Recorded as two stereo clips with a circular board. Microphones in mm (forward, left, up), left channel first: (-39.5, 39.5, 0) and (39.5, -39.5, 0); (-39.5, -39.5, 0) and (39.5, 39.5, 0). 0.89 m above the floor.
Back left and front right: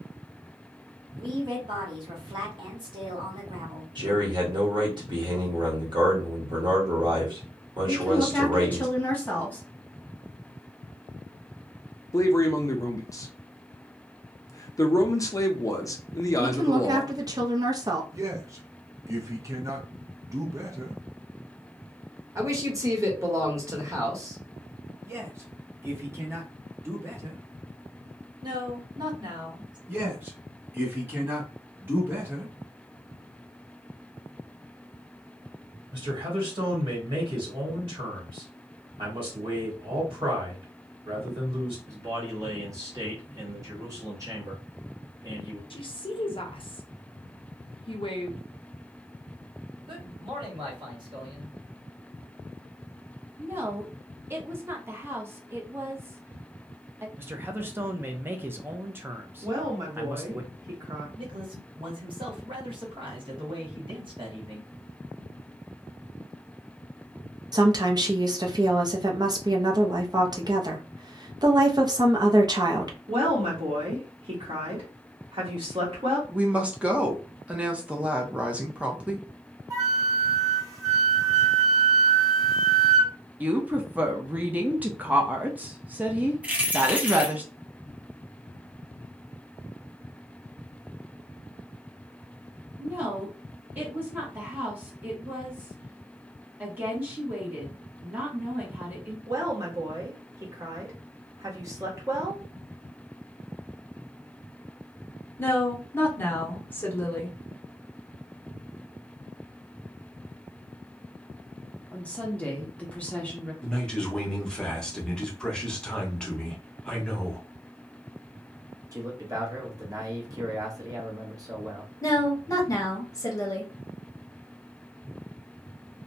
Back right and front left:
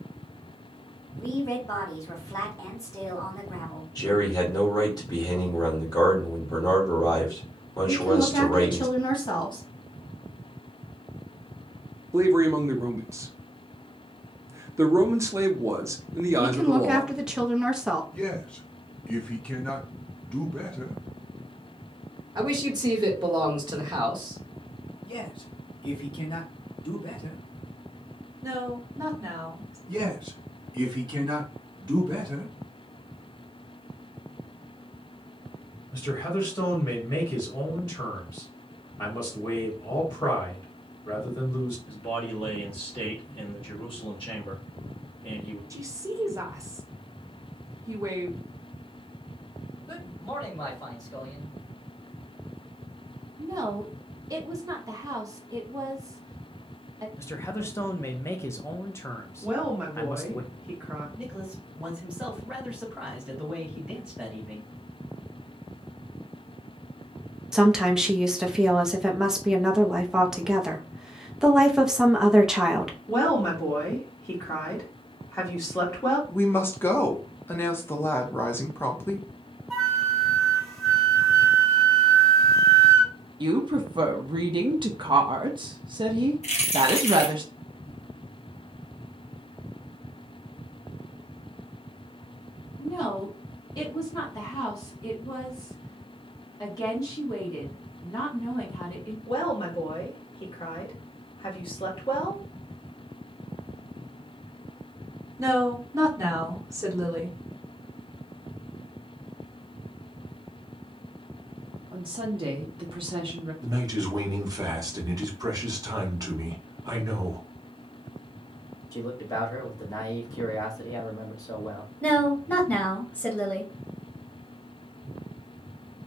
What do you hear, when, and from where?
1.2 s a woman speaking: 75° right, 1.3 m
4.0 s a man speaking: 85° right, 1.4 m
7.9 s a woman speaking: 155° right, 1.2 m
12.1 s a man speaking: 95° left, 0.5 m
16.4 s a woman speaking: 35° right, 0.6 m
18.1 s a man speaking: 65° right, 0.7 m
22.4 s a man speaking: 5° left, 1.1 m
25.1 s a man speaking: 105° right, 1.0 m
28.4 s a woman speaking: 10° right, 1.1 m
29.9 s a man speaking: 20° left, 1.4 m
35.9 s a man speaking: 85° right, 1.6 m
41.9 s a man speaking: 105° right, 1.1 m
45.7 s a woman speaking: 105° left, 0.7 m
49.9 s a man speaking: 85° right, 1.5 m
53.4 s a woman speaking: 10° left, 0.7 m
57.2 s a man speaking: 95° right, 0.5 m
59.4 s a woman speaking: 25° right, 1.1 m
61.2 s a man speaking: 35° right, 1.3 m
67.5 s a woman speaking: 35° right, 0.6 m
73.1 s a woman speaking: 75° right, 1.1 m
76.3 s a woman speaking: 105° right, 0.6 m
79.7 s a flute: 50° right, 1.0 m
83.4 s a woman speaking: 25° left, 0.5 m
86.4 s keys jangling: 125° right, 0.7 m
92.8 s a woman speaking: 105° right, 1.1 m
99.3 s a woman speaking: 100° right, 1.1 m
105.4 s a woman speaking: 80° left, 0.9 m
111.9 s a woman speaking: 60° left, 0.6 m
113.6 s a man speaking: 55° left, 0.9 m
118.9 s a man speaking: 90° right, 1.1 m
122.0 s a woman speaking: 160° left, 1.0 m